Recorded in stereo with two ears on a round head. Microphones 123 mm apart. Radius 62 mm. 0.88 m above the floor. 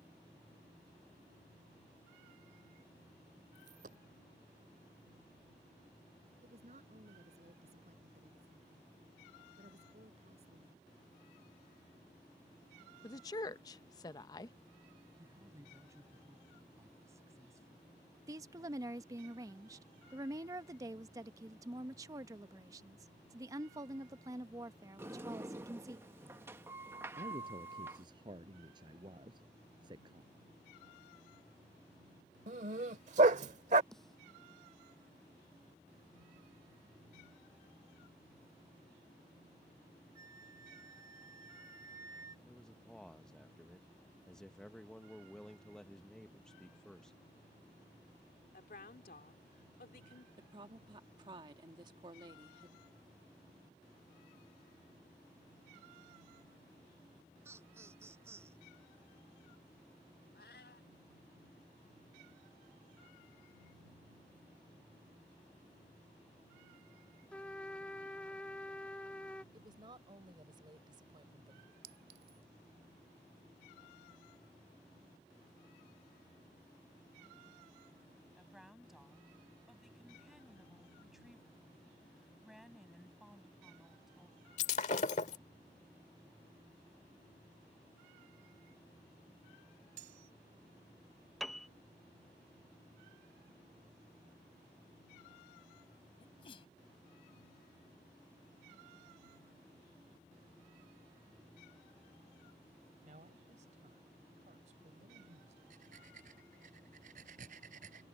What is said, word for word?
It was not only that his life was quite crazy, but of his whole personal life. But the church, said I. These preliminaries being arranged, the remainder of the day was dedicated to more mature deliberations, to the unfolding of the plan of warfare which Wallace had conceived. I will tell a case as hard in which I was, said Colin. There was a pause after it, as if everyone were willing to let his neighbor speak first. A brown dog of the con- The probable pride in this poor lady had... It was not only at his late disappointment that he... brown dog of the companionable retriever ran in and fawned upon old Toby. Now at this time, hearts were little used.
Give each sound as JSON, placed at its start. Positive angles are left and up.
{"t": 3.5, "sound": "a dropped coin", "side_deg": -65}
{"t": 6.4, "sound": "a woman speaking", "side_deg": -55}
{"t": 13.0, "sound": "a woman speaking", "side_deg": 30}
{"t": 15.2, "sound": "a woman speaking", "side_deg": -25}
{"t": 18.3, "sound": "a woman speaking", "side_deg": -25}
{"t": 25.0, "sound": "a sliding door", "side_deg": -20}
{"t": 27.2, "sound": "a man speaking", "side_deg": -35}
{"t": 32.5, "sound": "a dog barking", "side_deg": -60}
{"t": 33.9, "sound": "a snare drum", "side_deg": 5}
{"t": 40.1, "sound": "a flute", "side_deg": -25}
{"t": 42.5, "sound": "a man speaking", "side_deg": 5}
{"t": 48.5, "sound": "a woman speaking", "side_deg": 75}
{"t": 50.4, "sound": "a woman speaking", "side_deg": -35}
{"t": 57.5, "sound": "laughter", "side_deg": -20}
{"t": 60.4, "sound": "a cat meowing", "side_deg": 90}
{"t": 67.3, "sound": "a trumpet", "side_deg": 10}
{"t": 69.5, "sound": "a woman speaking", "side_deg": -35}
{"t": 71.8, "sound": "a clink", "side_deg": -80}
{"t": 78.4, "sound": "a woman speaking", "side_deg": 0}
{"t": 84.6, "sound": "breaking glass", "side_deg": 60}
{"t": 90.0, "sound": "cutlery clinking", "side_deg": -65}
{"t": 91.4, "sound": "a piano", "side_deg": 0}
{"t": 96.2, "sound": "a sneeze", "side_deg": 40}
{"t": 103.0, "sound": "a man speaking", "side_deg": -60}
{"t": 105.7, "sound": "breathing", "side_deg": -65}